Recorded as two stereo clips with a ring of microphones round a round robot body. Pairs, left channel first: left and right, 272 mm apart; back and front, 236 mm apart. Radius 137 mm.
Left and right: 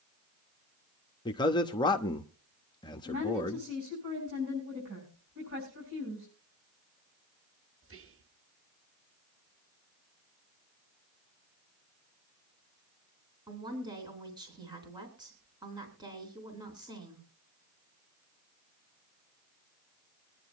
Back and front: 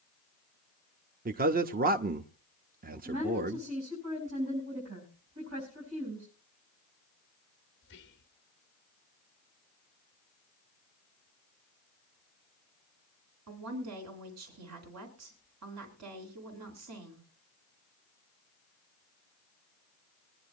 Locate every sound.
1.2 s a man speaking: 25° left, 0.8 m
3.0 s a woman speaking: 40° right, 7 m
7.8 s whispering: 130° right, 1.3 m
13.5 s a woman speaking: 15° right, 3.5 m